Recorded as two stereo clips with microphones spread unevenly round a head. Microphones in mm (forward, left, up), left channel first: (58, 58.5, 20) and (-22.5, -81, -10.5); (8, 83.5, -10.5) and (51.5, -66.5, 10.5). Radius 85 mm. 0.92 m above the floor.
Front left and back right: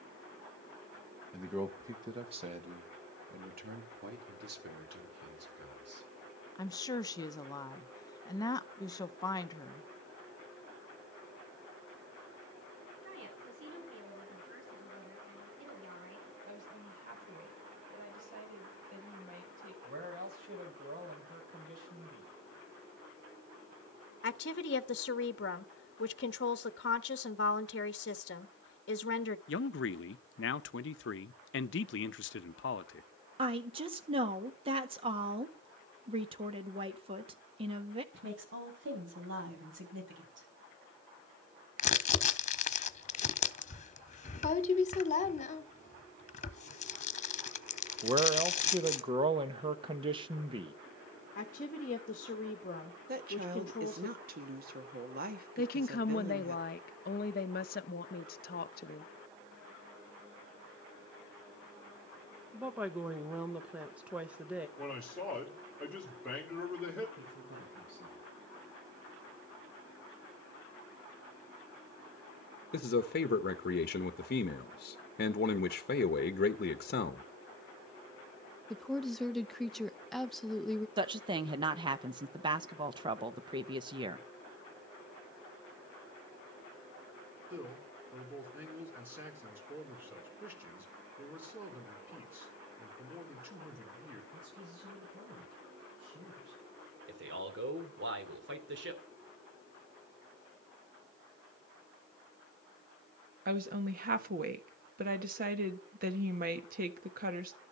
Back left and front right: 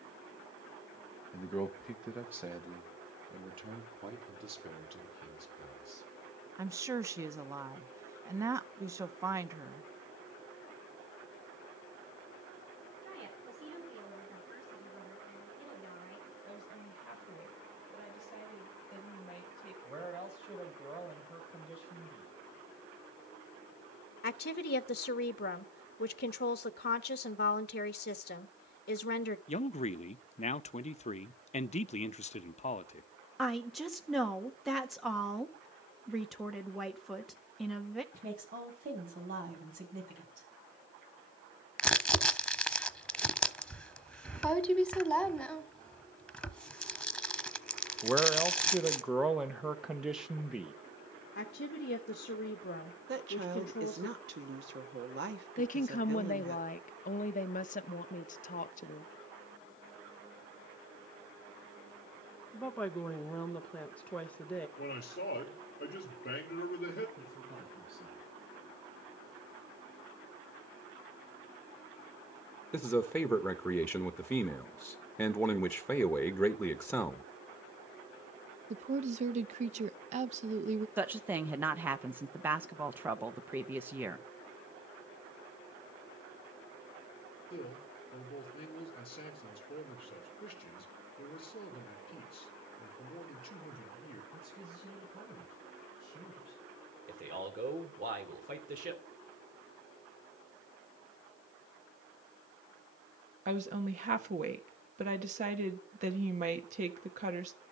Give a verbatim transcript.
And the girl picked it up sadly and returned quite in despair to the king's palace. I'm sure she is alive, and that we shall find her. Where else should a girl in her condition be? Activity of the cerebrum, which controls the conscious and voluntary system, is rendered... Young Greeley, now twenty-three, and deeply interested in politics. I just know, that's all, retorted Whitefoot in a vi- makes all things alive and significant. Why would you be so loud now? Where else should a girl in her condition be? Activity of the cerebrum. That child is not to lose her whole life. They can come when they like, only they mustn't want me to talk to them. But by going around the plants twice a day. When I saw it, I just banged her over the head and forgot myself. This is a favorite recreation with the females, and one in which Fayaway greatly excel. The poor deserted creature absolutely... Such a thing had not happened since the basketball trouble the previous year. Still, though both Angles and Saxons called themselves Christians, they were seldom at peace, and for more than two hundred years... What's his new opponent? Cheers. If they all go, why, we'll fight the ship. I was only half awake, but I decided that he might take the cutter's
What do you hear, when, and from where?
1.3 s a man speaking: 160° left, 1.1 m; by 6.1 s 130° right, 4.5 m
6.5 s a woman speaking: 5° right, 0.8 m
13.0 s a woman speaking: 130° right, 10 m
16.4 s a woman speaking: 165° right, 5 m
19.8 s a man speaking: 155° right, 6 m
24.2 s a woman speaking: 90° left, 1.0 m
29.5 s a man speaking: 70° left, 0.6 m
33.4 s a woman speaking: 170° right, 1.4 m
38.1 s a woman speaking: 120° right, 5.5 m
41.8 s crumpling: 20° left, 1.0 m
48.0 s a man speaking: 165° right, 0.9 m
51.4 s a woman speaking: 110° left, 1.2 m
53.1 s a woman speaking: 105° right, 1.7 m
55.6 s a woman speaking: 95° left, 0.7 m
62.5 s a woman speaking: 175° left, 0.9 m
64.8 s a man speaking: 150° left, 3 m
67.2 s a man speaking: 130° right, 7 m
72.7 s a man speaking: 25° left, 0.8 m
78.7 s a woman speaking: 40° right, 0.5 m
81.0 s a woman speaking: 155° right, 0.8 m
87.5 s a man speaking: 165° left, 3 m
94.3 s a man speaking: 135° right, 7 m
97.1 s a man speaking: 120° right, 3 m
103.5 s a woman speaking: 125° right, 1.4 m